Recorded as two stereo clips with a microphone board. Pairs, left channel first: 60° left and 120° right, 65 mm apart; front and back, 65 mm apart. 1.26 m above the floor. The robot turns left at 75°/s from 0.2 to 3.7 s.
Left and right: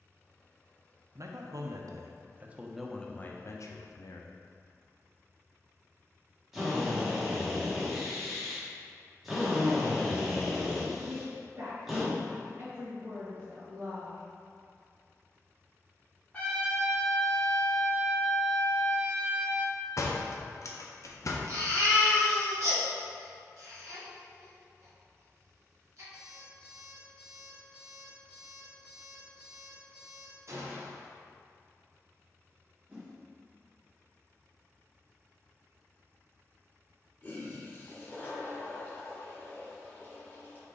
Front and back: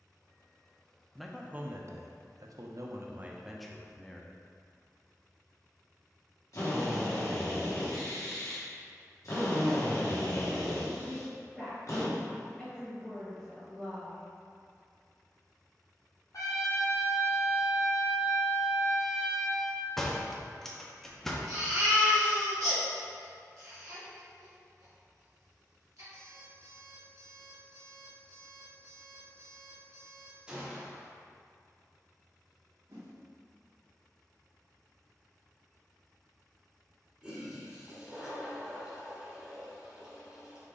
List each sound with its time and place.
1.1 s a man speaking: 85° right, 0.5 m; by 4.4 s 80° left, 0.5 m
6.5 s a drill: 35° right, 1.1 m
11.0 s a woman speaking: 85° right, 1.3 m
16.3 s a trumpet: straight ahead, 1.1 m
20.0 s a door slam: 85° left, 0.5 m
21.5 s a baby crying: 155° right, 1.4 m
26.1 s an alarm clock: 155° left, 1.9 m
30.5 s a gunshot: 110° right, 0.8 m
32.9 s a whoosh: 170° left, 1.9 m
37.2 s a toilet flushing: 110° left, 1.3 m